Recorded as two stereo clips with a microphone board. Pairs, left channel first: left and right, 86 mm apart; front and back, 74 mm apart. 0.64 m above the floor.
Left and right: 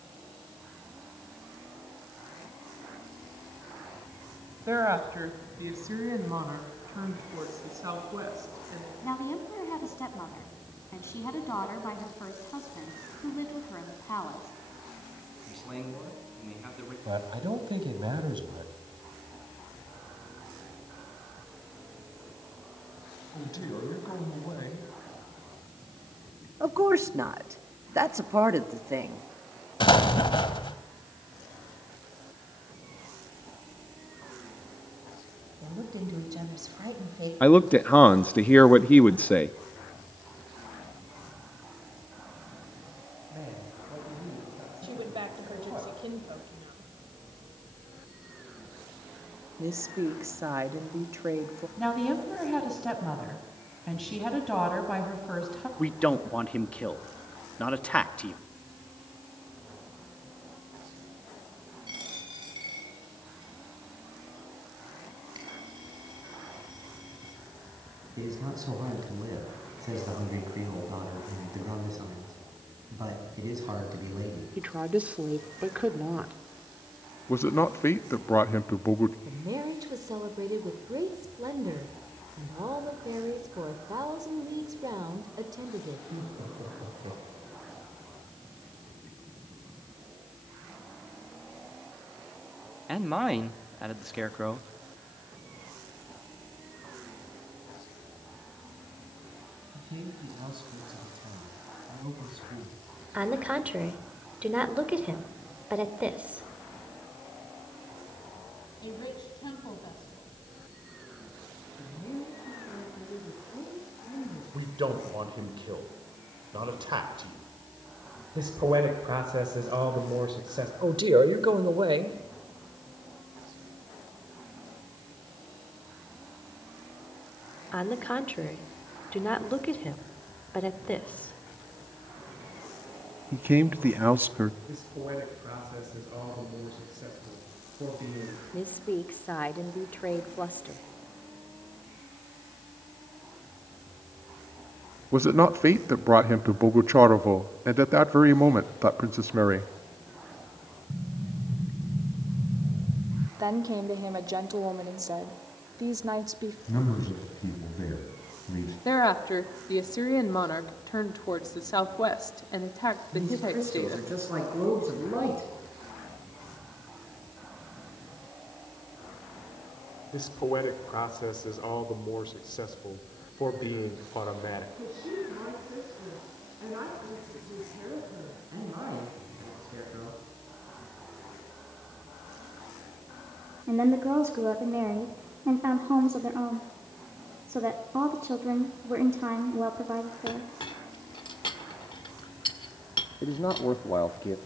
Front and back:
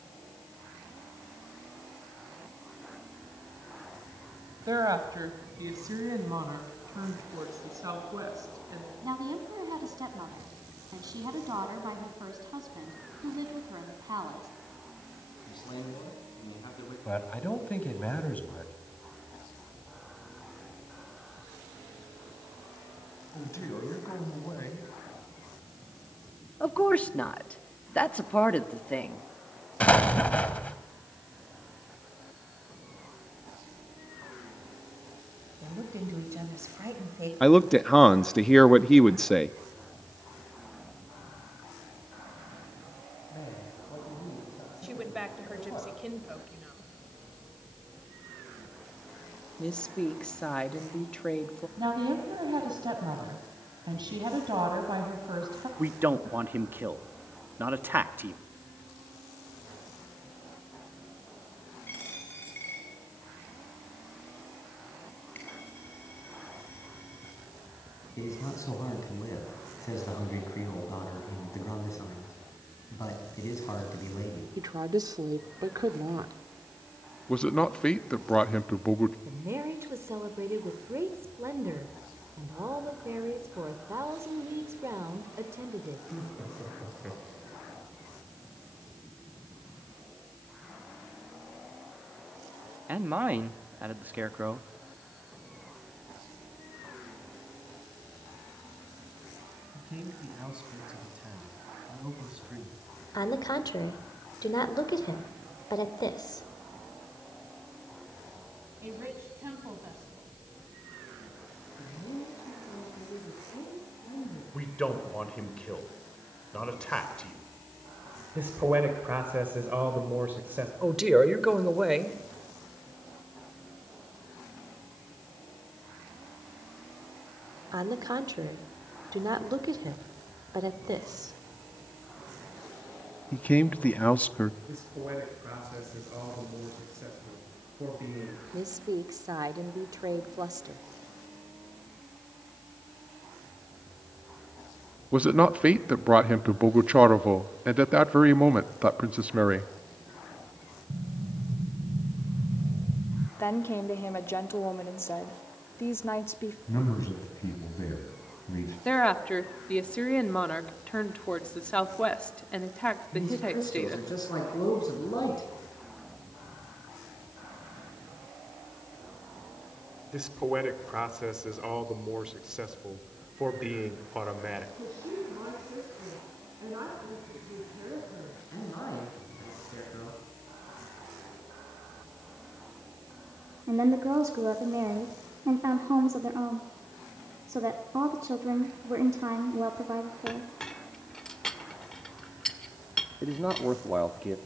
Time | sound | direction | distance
4.7 | a woman speaking | 145° right | 3 m
9.0 | a woman speaking | 150° left | 4.5 m
15.5 | a man speaking | straight ahead | 7.5 m
17.1 | a man speaking | 70° right | 3 m
23.3 | a man speaking | 50° left | 4.5 m
26.6 | a woman speaking | 60° right | 1.1 m
29.8 | an explosion | 70° left | 1.5 m
35.6 | a woman speaking | 130° right | 3.5 m
37.4 | a man speaking | 75° left | 0.5 m
43.3 | a man speaking | 35° right | 5 m
44.8 | a woman speaking | 95° right | 3 m
49.6 | a woman speaking | 70° right | 1.3 m
51.8 | a woman speaking | straight behind | 4 m
55.8 | a man speaking | 155° left | 1.2 m
61.9 | a dropped coin | 60° right | 8.5 m
68.2 | a man speaking | 45° right | 6.5 m
74.6 | a woman speaking | 160° right | 1.4 m
77.3 | a man speaking | 65° left | 0.7 m
79.2 | a woman speaking | 130° right | 2.5 m
86.1 | laughter | 90° right | 8.5 m
92.9 | a man speaking | 175° right | 1.0 m
99.7 | a man speaking | 105° right | 4.5 m
103.1 | a woman speaking | 15° right | 2.5 m
108.8 | a woman speaking | 125° left | 5 m
111.8 | a woman speaking | 25° left | 9.5 m
114.5 | a man speaking | 75° right | 3.5 m
118.3 | a man speaking | 115° right | 3 m
120.8 | a man speaking | 95° right | 2.0 m
127.7 | a woman speaking | 160° left | 1.6 m
133.3 | a man speaking | 50° right | 0.8 m
134.7 | a man speaking | 130° right | 9.5 m
138.5 | a woman speaking | 160° left | 1.3 m
145.1 | a man speaking | 120° right | 0.7 m
150.9 | an explosion | 170° right | 0.6 m
153.4 | a woman speaking | 50° right | 1.3 m
156.7 | a man speaking | 40° left | 4 m
158.8 | a woman speaking | 70° left | 1.4 m
163.1 | a man speaking | 30° right | 8 m
170.1 | a man speaking | 100° left | 2.5 m
174.8 | a woman speaking | 140° right | 7 m
178.5 | a man speaking | 45° right | 7 m
183.7 | a woman speaking | 145° right | 1.7 m
190.3 | a clink | 80° left | 1.7 m
193.2 | a man speaking | 100° left | 0.8 m